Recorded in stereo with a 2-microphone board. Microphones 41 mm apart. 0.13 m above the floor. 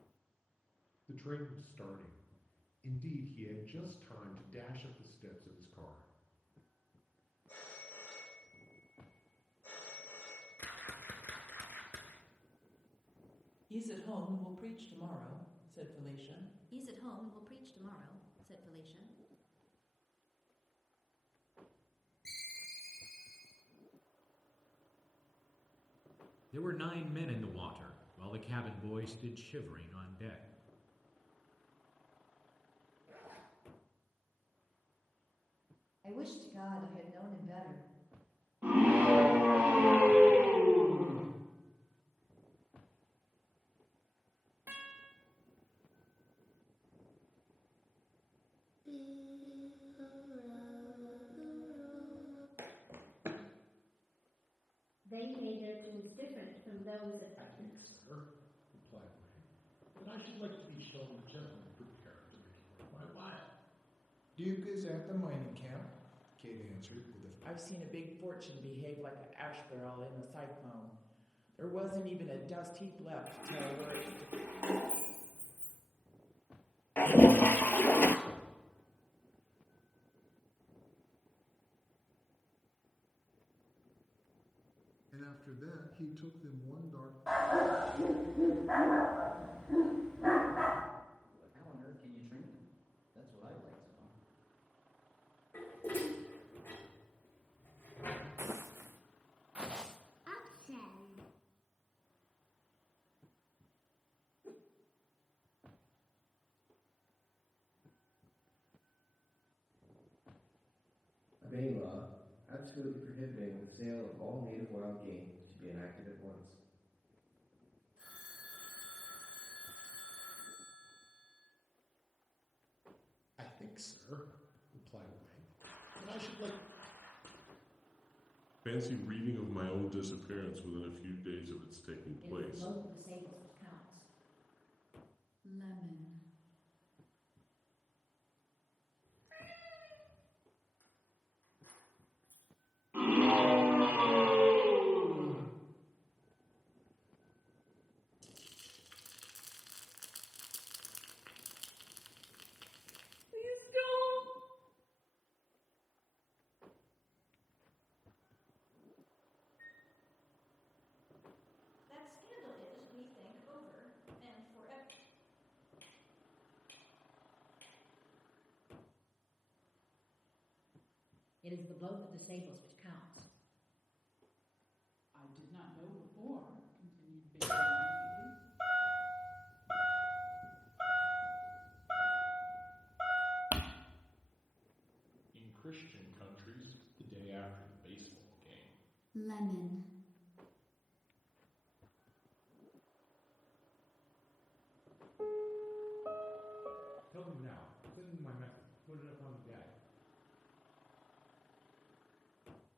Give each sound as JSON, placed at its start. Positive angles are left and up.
{"t": 1.1, "sound": "a man speaking", "side_deg": 40, "distance_m": 2.5}
{"t": 7.5, "sound": "a phone ringing", "side_deg": 65, "distance_m": 5.0}
{"t": 10.6, "sound": "a whoosh", "side_deg": 45, "distance_m": 1.3}
{"t": 13.7, "sound": "a woman speaking", "side_deg": 5, "distance_m": 4.0}
{"t": 16.7, "sound": "a woman speaking", "side_deg": 10, "distance_m": 1.4}
{"t": 22.2, "sound": "a ringtone", "side_deg": 15, "distance_m": 4.0}
{"t": 26.5, "sound": "a man speaking", "side_deg": -10, "distance_m": 1.2}
{"t": 33.1, "sound": "a zipper", "side_deg": -55, "distance_m": 1.4}
{"t": 36.0, "sound": "a woman speaking", "side_deg": -20, "distance_m": 5.0}
{"t": 38.6, "sound": "a scream", "side_deg": -50, "distance_m": 4.0}
{"t": 44.7, "sound": "a guitar", "side_deg": -55, "distance_m": 3.5}
{"t": 48.9, "sound": "singing", "side_deg": 0, "distance_m": 1.1}
{"t": 52.6, "sound": "footsteps", "side_deg": -70, "distance_m": 1.5}
{"t": 55.0, "sound": "a woman speaking", "side_deg": -65, "distance_m": 5.5}
{"t": 57.4, "sound": "a man speaking", "side_deg": 60, "distance_m": 3.0}
{"t": 64.4, "sound": "a man speaking", "side_deg": 10, "distance_m": 3.0}
{"t": 67.5, "sound": "a woman speaking", "side_deg": -15, "distance_m": 3.0}
{"t": 73.3, "sound": "keys jangling", "side_deg": -75, "distance_m": 3.5}
{"t": 77.0, "sound": "a toilet flushing", "side_deg": 55, "distance_m": 0.6}
{"t": 78.3, "sound": "knocking", "side_deg": -55, "distance_m": 2.5}
{"t": 85.1, "sound": "a man speaking", "side_deg": 10, "distance_m": 1.1}
{"t": 87.3, "sound": "a dog barking", "side_deg": 5, "distance_m": 4.5}
{"t": 91.4, "sound": "a man speaking", "side_deg": -25, "distance_m": 6.0}
{"t": 95.5, "sound": "dishes clattering", "side_deg": 65, "distance_m": 6.0}
{"t": 98.4, "sound": "footsteps", "side_deg": -80, "distance_m": 0.8}
{"t": 100.3, "sound": "a child speaking", "side_deg": -25, "distance_m": 0.8}
{"t": 104.4, "sound": "a whoosh", "side_deg": -35, "distance_m": 1.1}
{"t": 111.4, "sound": "a man speaking", "side_deg": -60, "distance_m": 4.5}
{"t": 118.0, "sound": "a phone ringing", "side_deg": -30, "distance_m": 2.0}
{"t": 123.4, "sound": "a man speaking", "side_deg": -10, "distance_m": 2.5}
{"t": 125.6, "sound": "a whoosh", "side_deg": 65, "distance_m": 3.0}
{"t": 128.7, "sound": "a man speaking", "side_deg": -20, "distance_m": 1.6}
{"t": 132.2, "sound": "a woman speaking", "side_deg": -40, "distance_m": 3.0}
{"t": 135.4, "sound": "a woman speaking", "side_deg": -35, "distance_m": 1.7}
{"t": 139.0, "sound": "a cat meowing", "side_deg": -55, "distance_m": 5.5}
{"t": 140.8, "sound": "keys jangling", "side_deg": 70, "distance_m": 4.0}
{"t": 142.9, "sound": "a scream", "side_deg": -45, "distance_m": 3.0}
{"t": 148.2, "sound": "frying", "side_deg": 5, "distance_m": 0.8}
{"t": 153.3, "sound": "crying", "side_deg": -55, "distance_m": 1.0}
{"t": 159.6, "sound": "a flute", "side_deg": 55, "distance_m": 2.5}
{"t": 161.9, "sound": "a woman speaking", "side_deg": 5, "distance_m": 3.0}
{"t": 164.9, "sound": "ticking", "side_deg": 65, "distance_m": 3.5}
{"t": 171.4, "sound": "a woman speaking", "side_deg": 35, "distance_m": 2.5}
{"t": 175.1, "sound": "a woman speaking", "side_deg": -35, "distance_m": 4.5}
{"t": 177.4, "sound": "a chime", "side_deg": -20, "distance_m": 1.9}
{"t": 183.5, "sound": "crumpling", "side_deg": -45, "distance_m": 0.9}
{"t": 185.3, "sound": "a man speaking", "side_deg": -35, "distance_m": 3.0}
{"t": 189.1, "sound": "a woman speaking", "side_deg": -5, "distance_m": 1.2}
{"t": 195.2, "sound": "a piano", "side_deg": -55, "distance_m": 0.6}
{"t": 197.1, "sound": "a man speaking", "side_deg": 50, "distance_m": 1.9}